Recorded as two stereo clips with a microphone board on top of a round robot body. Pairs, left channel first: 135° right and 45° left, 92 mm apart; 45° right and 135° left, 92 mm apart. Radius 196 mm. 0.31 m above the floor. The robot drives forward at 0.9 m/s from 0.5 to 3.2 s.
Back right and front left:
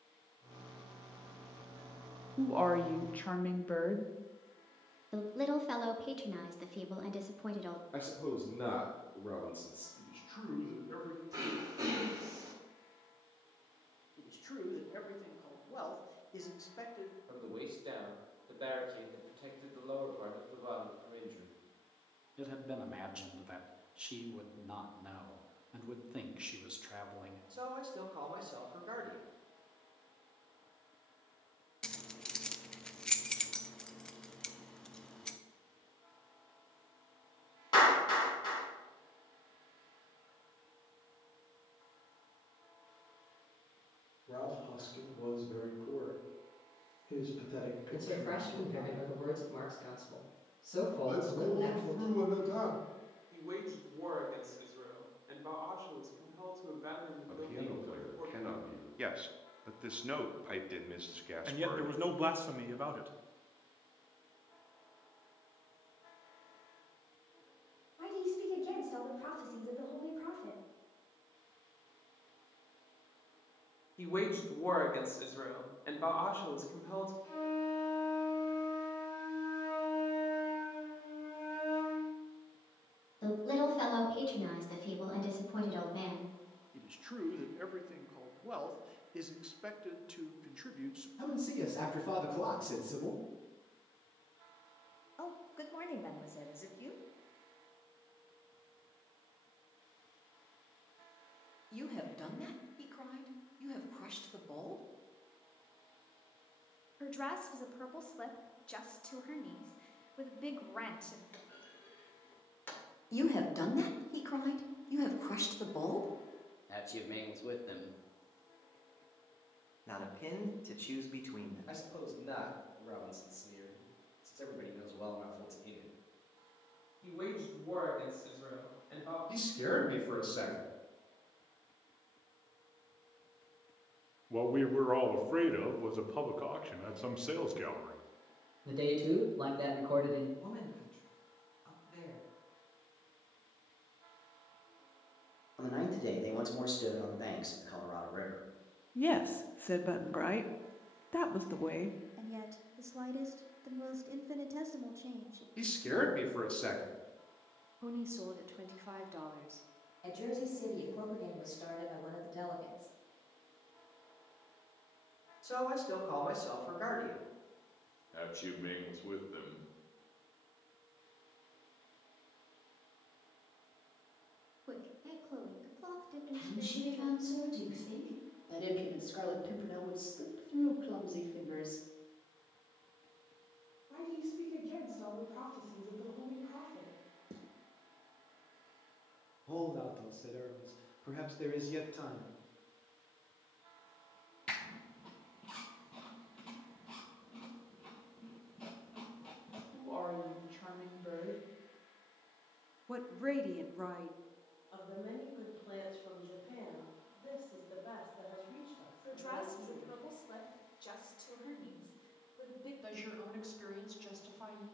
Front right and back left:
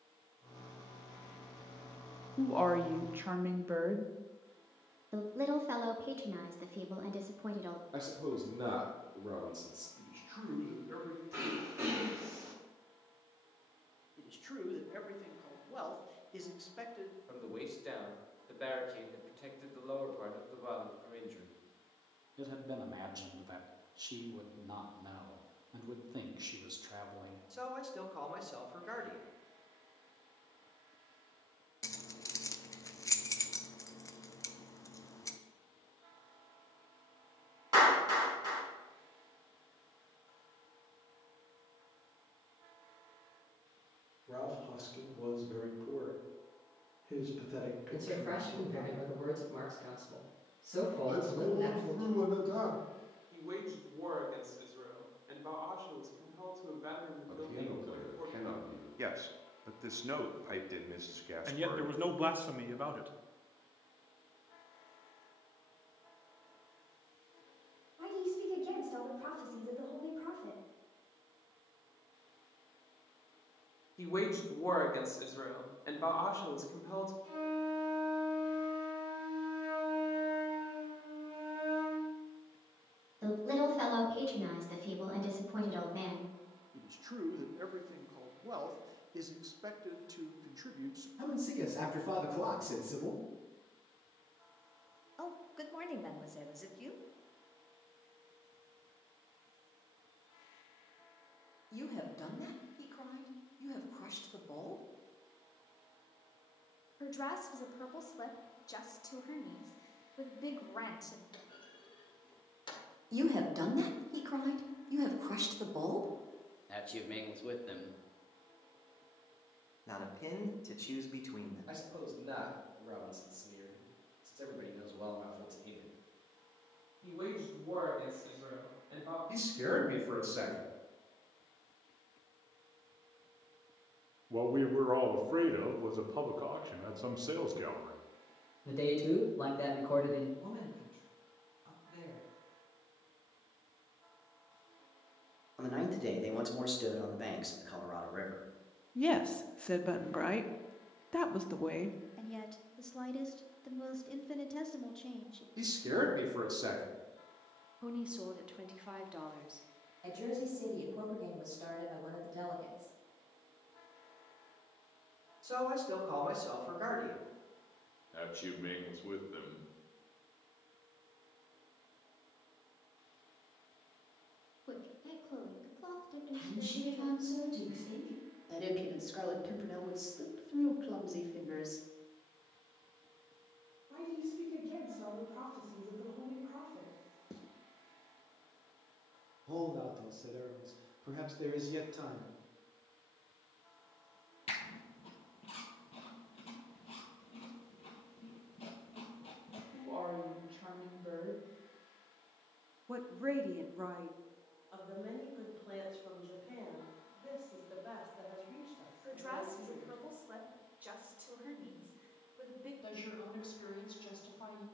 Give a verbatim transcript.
Who are you, charming bird? The little fellow patronized the feeble and disappointed old. I suppose not, Robinson. It is true that everything It is true that everything called wealth is expected. From the waist down, the barricade that protected the lower part of the well are injured. It had been imagined that she would not know and would think she was traveling. So I still call myself her guardian. Ralph Hoskin was very poor. His pathetic pictures Mister Fresh were compared him by the words of Mark's gospel. So full, Let's a little go natural through another. He waged war against Israel, and Baasha was compelled to abandon the a building. Piano player cannot be. Yes, but this note, piped in Missus Gaspard. And yet there was no blasphemy about it. Why do you speak against all the prophecies of the holy prophet? He waged war against Israel, and Baasha was compelled. The little fellow patronized the feeble and disappointed old man. It is true that everything called wealth is expected to contribute. Come and see us after five o'clock, said Sybil. Oh, good morning, mademoiselle. Is it you? You have done that? He cried. You have crushed the bowl? Her dress was a purple slip just to her knees, with a big rent. You have done that? He cried. You have crushed the bulb? That she mingles with them. Not a pin to choose between them. I suppose not, Robinson sneered, since everybody knows well enough what's in it. He waged war against Israel, and Ba- He scared me for a second. What we were all afraid of was a public auction at some sales gallery. The day two, like that recorded in Woman Country, up there. On the ninth day, they once more stood on the banks of the Colorado River. Yes, said Button-Bright. That was the way. And yet, the slightest, the most infinitesimal change. He scared me for a second. Pony sold at twenty-five dollars. At Jersey City, a poker game was started by one of the delegates. So I still call myself her guardian. That she mingles with them. Quick, hey Chloe, the cloth dipped in Can she have answered, do you think? That impudent Scarlet Pimpernel would slip through clumsy fingers. Why do you speak against all the prophecies of the holy prophet? Hold out, though, said Aramis. Perhaps there is yet time. Who are you, charming bird? What radiant ride! Of the many good plants from Japan, this is the best that has reached us. Her dress was a purple slip just to her knees, with a big. Does your own experience justify you?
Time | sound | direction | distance
2.4 | a woman speaking | 10° left | 0.9 m
5.1 | a woman speaking | 125° left | 0.9 m
7.9 | a man speaking | 160° left | 1.3 m
10.0 | a man speaking | 160° right | 3 m
11.3 | throat clearing | 80° left | 2 m
14.2 | a man speaking | 135° right | 1.5 m
17.3 | a man speaking | 50° left | 2 m
22.4 | a man speaking | 120° left | 1.3 m
27.5 | a man speaking | 50° left | 1.4 m
31.8 | keys jangling | 60° right | 0.7 m
37.7 | a clap | 175° right | 3 m
44.3 | a man speaking | 140° right | 1.9 m
47.9 | a man speaking | 175° right | 3.5 m
51.1 | a man speaking | 175° left | 3 m
53.3 | a woman speaking | 90° left | 2 m
57.3 | a man speaking | 110° left | 1.7 m
59.0 | a man speaking | 115° left | 1.0 m
61.5 | a man speaking | 85° left | 1.0 m
68.0 | a woman speaking | 175° left | 3 m
74.0 | a woman speaking | 85° right | 1.5 m
77.2 | a flute | 160° left | 2 m
83.2 | a woman speaking | 165° right | 4 m
86.7 | a man speaking | 120° left | 1.1 m
91.2 | a man speaking | 175° right | 3.5 m
95.2 | a woman speaking | 130° right | 1.2 m
101.7 | a woman speaking | 60° right | 1.6 m
107.0 | a woman speaking | 60° right | 1.2 m
111.3 | a clunk | 65° right | 1.7 m
113.1 | a woman speaking | 175° left | 1.4 m
116.7 | a man speaking | 110° right | 1.3 m
119.9 | a man speaking | 80° right | 1.4 m
121.7 | a man speaking | 170° left | 3 m
127.0 | a woman speaking | 155° left | 3 m
129.3 | a man speaking | 165° right | 2 m
134.3 | a man speaking | 125° left | 1.2 m
138.7 | a man speaking | 15° left | 1.7 m
140.4 | a woman speaking | 145° left | 3 m
145.6 | a man speaking | 135° right | 1.8 m
148.9 | a woman speaking | 105° right | 0.8 m
152.2 | a woman speaking | 30° left | 1.0 m
155.6 | a man speaking | 150° left | 1.6 m
157.8 | a woman speaking | 70° left | 1.0 m
160.0 | a woman speaking | straight behind | 3 m
165.4 | a man speaking | 175° left | 2.5 m
168.1 | a man speaking | 95° right | 1.5 m
174.7 | a woman speaking | 10° right | 1.6 m
176.3 | a woman speaking | straight behind | 2.5 m
178.5 | a woman speaking | 135° right | 2.5 m
183.9 | a woman speaking | straight behind | 2.5 m
187.3 | footsteps | 50° left | 0.9 m
189.5 | a man speaking | 155° left | 1.2 m
194.5 | a squeak | 55° right | 1.0 m
199.7 | a woman speaking | 155° left | 2 m
202.9 | a woman speaking | 125° left | 1.0 m
204.7 | a woman speaking | 140° right | 2.5 m
209.0 | a woman speaking | 155° right | 1.9 m
212.8 | a woman speaking | 45° right | 2 m